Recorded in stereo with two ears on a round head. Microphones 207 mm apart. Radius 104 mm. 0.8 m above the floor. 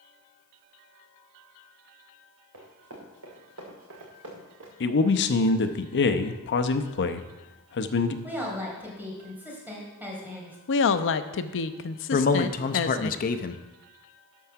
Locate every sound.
2.5 s running footsteps: 70° right (ahead or behind), 5 m; by 4.7 s 55° right (ahead or behind), 6 m
4.8 s a man speaking: 50° left (ahead or behind), 0.7 m
8.2 s a woman speaking: 10° right (ahead or behind), 3.5 m
10.7 s a woman speaking: 50° left (ahead or behind), 0.6 m
12.1 s a man speaking: 35° left (ahead or behind), 0.6 m